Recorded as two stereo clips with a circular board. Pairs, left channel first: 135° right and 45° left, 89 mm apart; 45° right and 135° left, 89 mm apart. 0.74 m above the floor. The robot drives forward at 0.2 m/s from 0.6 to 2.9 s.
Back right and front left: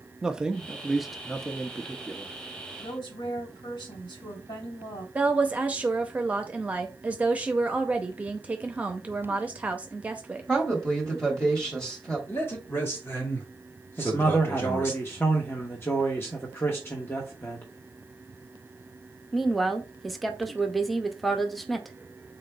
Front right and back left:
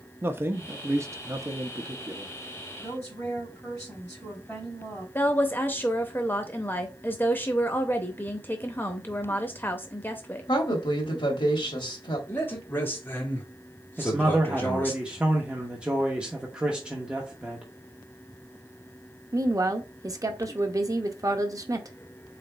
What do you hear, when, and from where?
0.2 s a man speaking: 120° left, 0.6 m; by 2.4 s 155° left, 0.8 m
2.8 s a woman speaking: 120° right, 3 m
5.2 s a woman speaking: 5° right, 0.6 m
10.5 s a woman speaking: 55° right, 1.3 m
12.3 s a man speaking: 95° right, 1.3 m
14.0 s a man speaking: 160° right, 0.9 m
19.3 s a woman speaking: 135° left, 0.7 m